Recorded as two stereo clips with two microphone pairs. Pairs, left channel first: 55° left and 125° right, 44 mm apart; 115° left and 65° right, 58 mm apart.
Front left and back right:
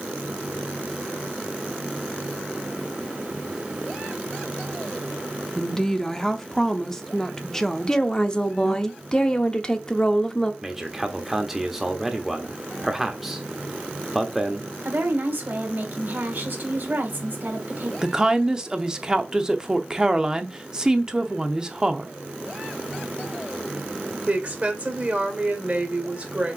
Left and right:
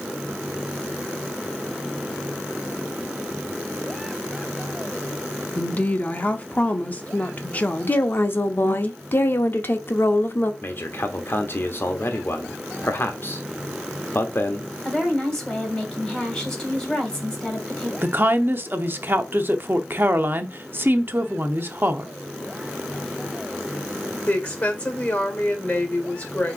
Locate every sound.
5.5 s a woman speaking: 115° left, 0.7 m
7.9 s a woman speaking: 110° left, 0.8 m
10.6 s a man speaking: 145° left, 1.0 m
14.8 s a woman speaking: 165° right, 3 m
18.0 s a woman speaking: 65° right, 0.7 m
24.3 s a woman speaking: 175° left, 2 m